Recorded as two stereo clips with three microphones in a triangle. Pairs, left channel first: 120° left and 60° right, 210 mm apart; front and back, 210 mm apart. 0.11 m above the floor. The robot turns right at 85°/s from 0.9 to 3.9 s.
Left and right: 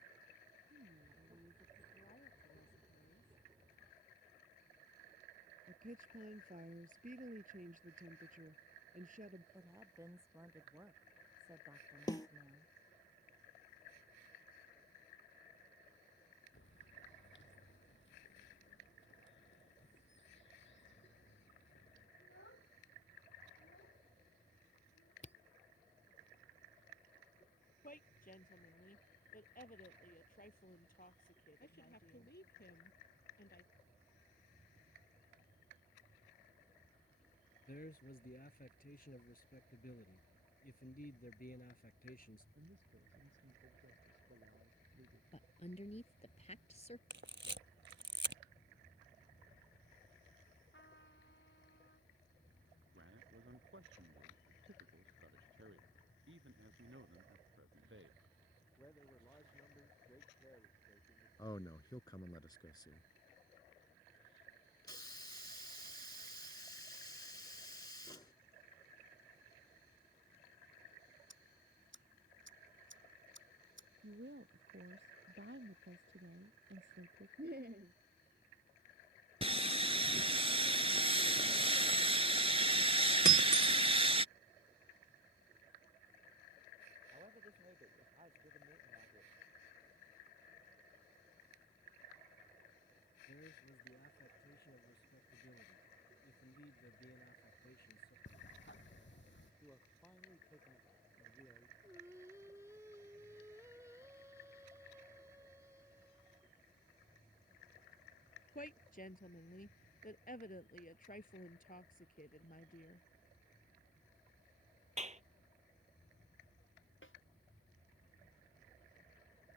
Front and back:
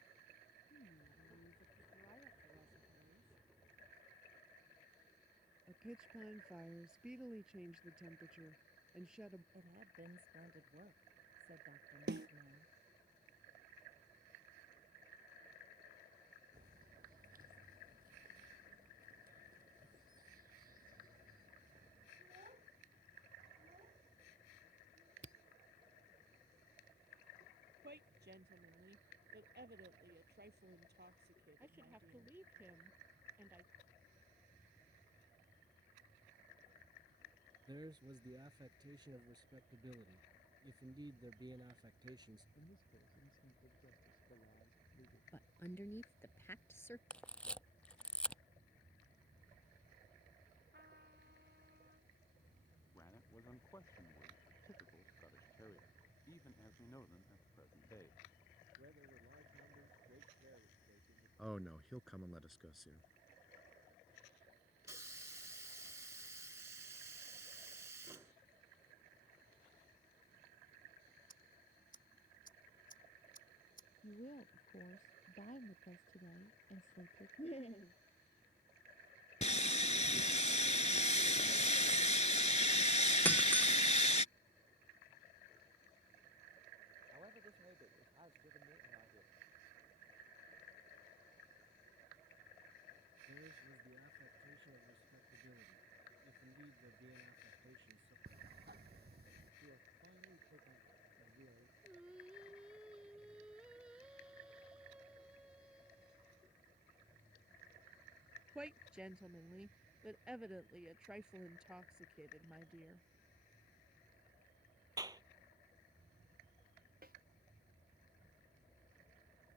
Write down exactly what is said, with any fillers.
The pitch pine fire speedily changed the temperature and shed a... It had been splendid work, said Doctor McMahon. Quite gentlemanly, but evidently a trifle intoxicated. I should have dear. to leave him, and I... Theirs was the affectation of respectability, if indeed there be an affectation. In this case, simple justice belongs. But underneath the packed circle... Granite was unquestionably a typical Scottish terrier, even as we know them at the present day. Where there were large numbers, great care was taken. Oh no, he'll come and let us go soon. You will, of course, dine with us today and sleep with me. However this may be, it has given me an idea. Theirs was the affectation of respectability, if indeed there be an affectation so... You are finally taken a real... Quite gentlemanly, but evidently a trifle intoxicated, my dear.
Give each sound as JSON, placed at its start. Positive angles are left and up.
{"t": 0.7, "sound": "a woman speaking", "azimuth_deg": -35}
{"t": 5.7, "sound": "a woman speaking", "azimuth_deg": -95}
{"t": 9.5, "sound": "a woman speaking", "azimuth_deg": -135}
{"t": 12.1, "sound": "a snare drum", "azimuth_deg": -170}
{"t": 16.5, "sound": "a bird", "azimuth_deg": 135}
{"t": 22.2, "sound": "a child speaking", "azimuth_deg": 125}
{"t": 25.2, "sound": "a camera shutter", "azimuth_deg": 175}
{"t": 27.8, "sound": "a woman speaking", "azimuth_deg": 160}
{"t": 31.6, "sound": "a woman speaking", "azimuth_deg": 100}
{"t": 37.7, "sound": "a man speaking", "azimuth_deg": 120}
{"t": 42.5, "sound": "a man speaking", "azimuth_deg": -45}
{"t": 45.3, "sound": "a woman speaking", "azimuth_deg": 75}
{"t": 47.1, "sound": "a camera shutter", "azimuth_deg": -85}
{"t": 50.7, "sound": "a trumpet", "azimuth_deg": 145}
{"t": 52.9, "sound": "a man speaking", "azimuth_deg": -75}
{"t": 58.8, "sound": "a man speaking", "azimuth_deg": -165}
{"t": 61.4, "sound": "a man speaking", "azimuth_deg": 90}
{"t": 64.8, "sound": "a hiss", "azimuth_deg": 135}
{"t": 71.3, "sound": "ticking", "azimuth_deg": -45}
{"t": 74.0, "sound": "a woman speaking", "azimuth_deg": -50}
{"t": 77.4, "sound": "laughter", "azimuth_deg": -50}
{"t": 79.4, "sound": "sawing", "azimuth_deg": -25}
{"t": 83.2, "sound": "breaking glass", "azimuth_deg": -80}
{"t": 87.1, "sound": "a man speaking", "azimuth_deg": -115}
{"t": 93.3, "sound": "a man speaking", "azimuth_deg": 155}
{"t": 98.3, "sound": "ticking", "azimuth_deg": 145}
{"t": 99.6, "sound": "a man speaking", "azimuth_deg": -160}
{"t": 101.8, "sound": "singing", "azimuth_deg": -105}
{"t": 108.5, "sound": "a woman speaking", "azimuth_deg": 95}
{"t": 115.0, "sound": "a clap", "azimuth_deg": -110}
{"t": 117.0, "sound": "a snare drum", "azimuth_deg": 135}